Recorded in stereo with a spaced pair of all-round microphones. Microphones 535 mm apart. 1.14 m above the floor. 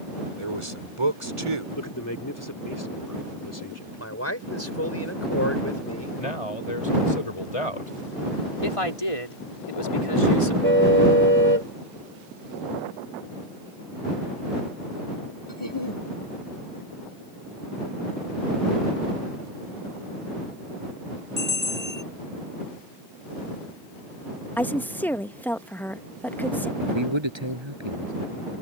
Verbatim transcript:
There was some books too. Look at the magnificent mason work of this ancient. My wife is fully in accord with me. Now there's considerable doubt. If I did, it was because she was so... I sincerely felt for her, but could say... We would attain happiness.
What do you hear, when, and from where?
0.4 s a man speaking: 65° right (ahead or behind)
1.8 s a man speaking: 35° left (ahead or behind)
4.0 s a man speaking: 25° left (ahead or behind)
6.2 s a man speaking: 85° left
8.6 s a man speaking: 80° left
10.6 s a car horn: 80° right
15.5 s a giggle: 50° left (ahead or behind)
21.4 s a bell: 20° left (ahead or behind)
24.6 s a woman speaking: 5° left (ahead or behind)
26.8 s a man speaking: 55° right (ahead or behind)